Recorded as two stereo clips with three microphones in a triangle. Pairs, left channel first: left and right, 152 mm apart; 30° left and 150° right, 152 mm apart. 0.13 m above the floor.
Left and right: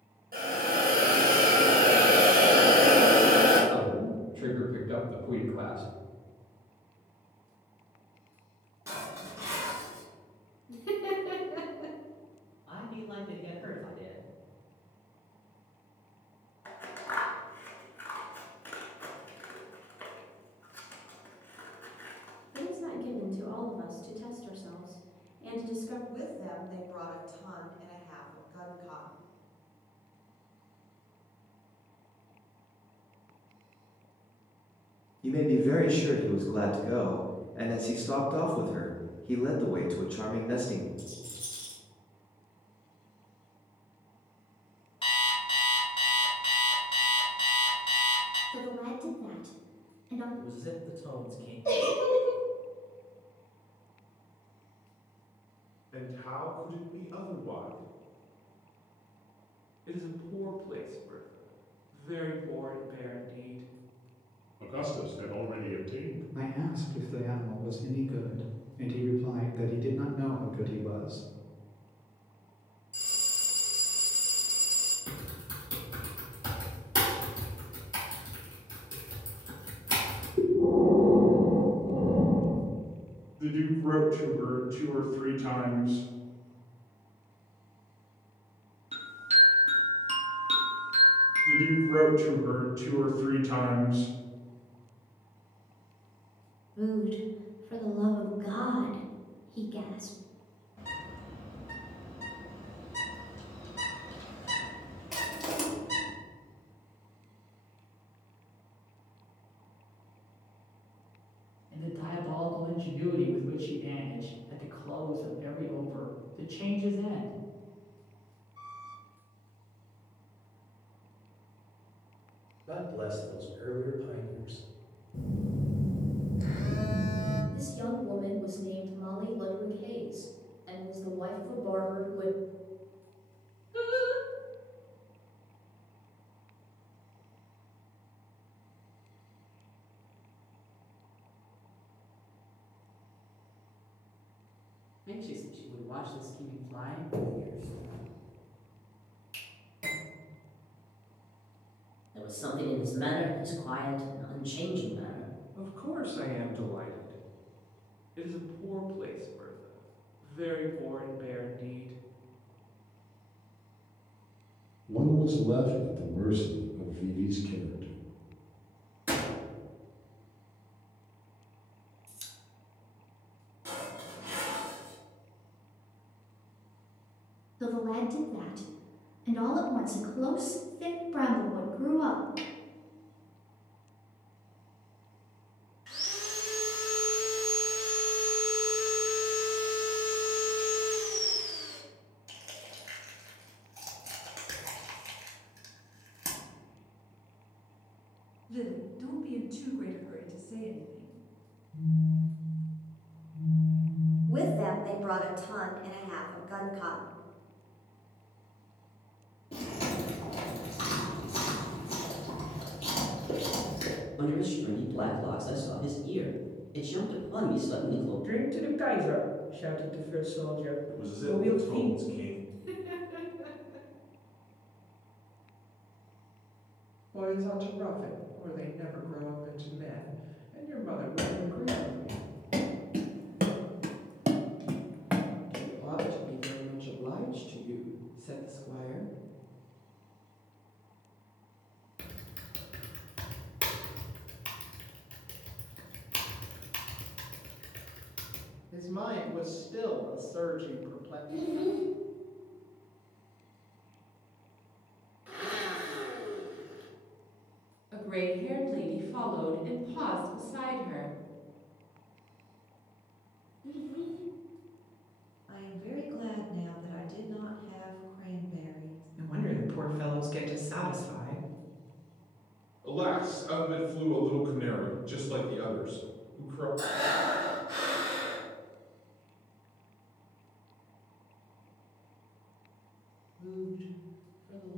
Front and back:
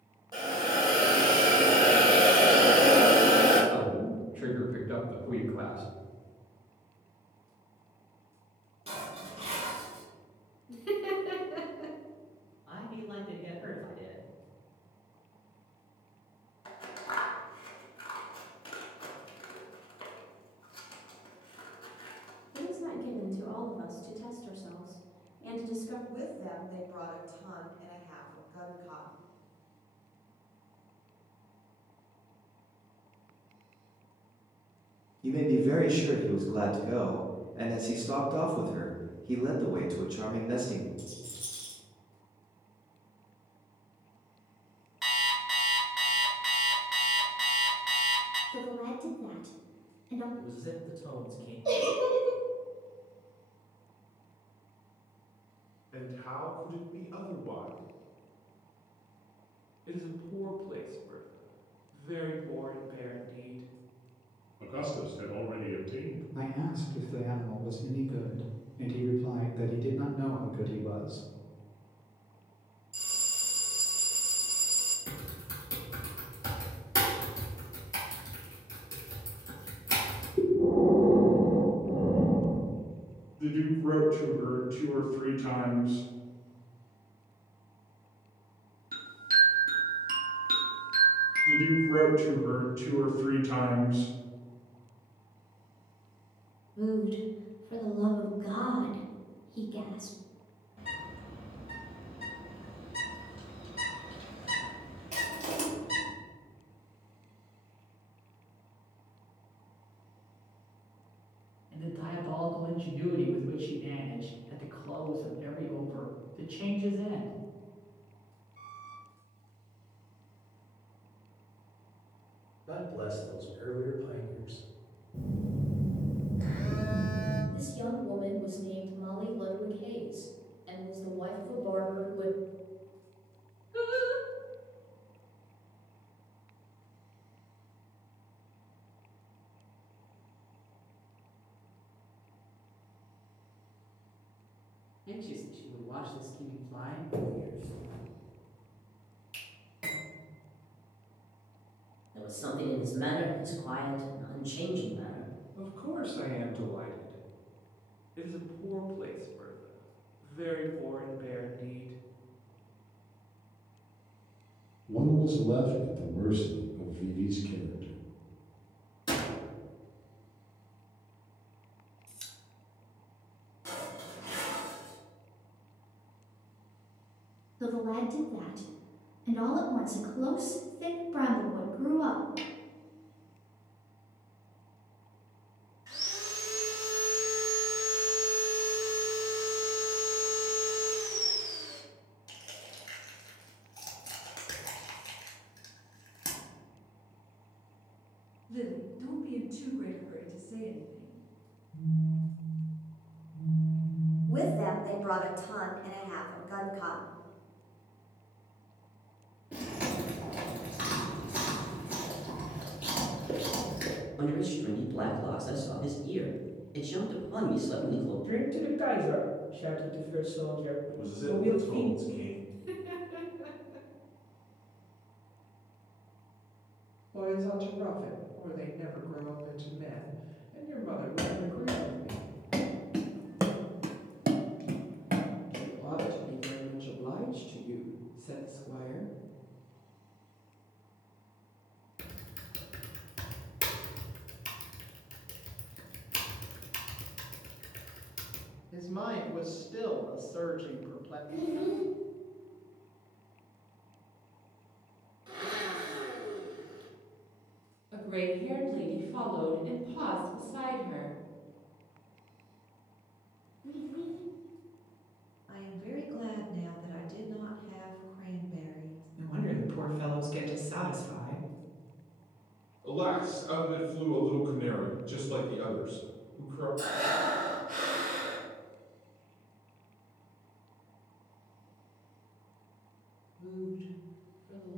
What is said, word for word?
Oh, Trigger picked up the Puig class. I'd be likely to get hurt if I did. It is not given to all of us to test ourselves and to discover. With them, they brought a ton and a half of gun cotton. You may be very sure he was glad to go, and as he stalked off with her, he led the way to a charming nesting. So the lad did that, and on was it the tones came. And how could it be otherwise? It is a poor place, Bertha. Very poor and bare indeed. Augustus had already obtained. I asked if the animal was any good, and he replied that he did not know how good he was. The Duke wrote to her two or three times. The Duke wrote to her two or three times. Moved, for the love of God, he gasped. And the diabolical ingenuity with which he managed, at the close of every over, to change his end. God bless those earlier pioneers. This young woman was named Molly Ludwig Hayes and was the wife of a barber who had... Anxious that she would watch the scheming fly for years. There was something in his manner, his quiet and unchanging manner. Of course I am delighted. It is a poor place, Bertha. Very poor and bare indeed. One was left at the mercy of Vivi's character. So the lad did that, and all at once a close, thick bramblewood grew up. Lily, don't be in too great a hurry to say anything. With them, they brought a ton and a half of gun cotton. Under his stringy black locks, I saw his ear. It jumped upon me suddenly close. Drink to the Kaiser, shouted the first soldier. It was as if the tones came. Boys ought to rough it, or they never grow up into men, and your mother would have agreed with me. Ought to be very much obliged to you, said the squire. His mind was still a surging perplexity. A gray-haired lady followed and paused beside her. I am very glad now that I did not have cranberries. No wonder the poor fellows get dissatisfied. Alas, out of it flew a little canary, just like the others, who croaked. Moved for the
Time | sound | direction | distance
0.3 | a hiss | 90° right | 1.5 m
3.7 | a man speaking | 80° right | 1.5 m
8.9 | dishes clattering | 150° right | 1.0 m
10.7 | laughter | 115° left | 1.2 m
12.7 | a man speaking | 120° left | 1.4 m
16.6 | scissors | 25° left | 0.5 m
22.5 | a woman speaking | 20° right | 1.4 m
26.1 | a woman speaking | 170° left | 1.3 m
35.2 | a man speaking | 165° left | 1.4 m
41.0 | a rattle | 75° right | 2.0 m
45.0 | an alarm clock | 120° left | 0.8 m
48.5 | a woman speaking | 10° right | 2.0 m
50.4 | a man speaking | 30° left | 1.5 m
51.6 | a giggle | 160° left | 1.0 m
55.9 | a man speaking | 60° left | 1.2 m
59.9 | a woman speaking | 130° right | 1.1 m
64.6 | a man speaking | 115° right | 1.3 m
66.3 | a man speaking | 15° right | 1.9 m
72.9 | a bell | 170° left | 1.3 m
75.1 | typing on a keyboard | 35° right | 1.7 m
80.4 | breathing | 85° right | 0.8 m
83.4 | a man speaking | 30° right | 1.6 m
88.9 | a chime | 135° right | 0.9 m
91.5 | a man speaking | 115° right | 1.7 m
96.8 | a woman speaking | 15° left | 1.2 m
100.8 | a bird | 165° left | 1.7 m
105.1 | crushing | straight behind | 1.4 m
111.7 | a man speaking | 135° left | 1.9 m
118.6 | a squeak | 150° right | 0.8 m
122.7 | a man speaking | 105° right | 1.9 m
125.1 | a phone buzzing | 110° left | 0.7 m
127.5 | a woman speaking | 145° right | 1.4 m
133.7 | singing | 80° left | 1.6 m
145.1 | a man speaking | 35° left | 1.9 m
147.1 | a finger snap | 145° right | 1.6 m
149.8 | cutlery clinking | 65° right | 1.7 m
152.1 | a man speaking | 155° left | 1.5 m
155.6 | a man speaking | 155° right | 1.4 m
158.2 | a woman speaking | 20° right | 1.1 m
164.9 | a man speaking | 15° left | 1.8 m
169.1 | a gunshot | 20° right | 1.0 m
172.1 | a pop | 55° right | 0.7 m
173.7 | dishes clattering | 30° right | 1.1 m
177.6 | a woman speaking | 170° left | 1.7 m
182.4 | a snare drum | 75° left | 1.0 m
185.9 | sawing | straight behind | 1.5 m
192.3 | crushing | 30° right | 0.9 m
198.5 | a woman speaking | 175° left | 1.2 m
201.7 | a phone buzzing | 10° right | 1.3 m
204.3 | a woman speaking | 15° right | 1.1 m
209.5 | chewing | 130° left | 1.4 m
214.2 | a man speaking | 120° left | 1.7 m
218.2 | a woman speaking | straight ahead | 1.8 m
220.9 | a man speaking | 10° left | 1.1 m
222.5 | laughter | 125° right | 1.6 m
227.1 | a woman speaking | 155° right | 1.4 m
231.2 | running footsteps | 45° right | 1.7 m
235.5 | a woman speaking | 25° left | 1.5 m
242.0 | typing on a keyboard | 10° left | 0.8 m
248.7 | a woman speaking | 45° right | 1.1 m
251.3 | a child speaking | 145° right | 1.4 m
255.3 | a blender | 160° right | 0.8 m
257.9 | a woman speaking | 175° left | 1.6 m
263.6 | a child speaking | 75° left | 0.7 m
265.5 | a woman speaking | 60° left | 1.3 m
269.2 | a woman speaking | 170° right | 1.5 m
272.8 | a man speaking | 170° right | 1.9 m
276.8 | breathing | 160° right | 1.3 m
283.4 | a woman speaking | 5° left | 1.5 m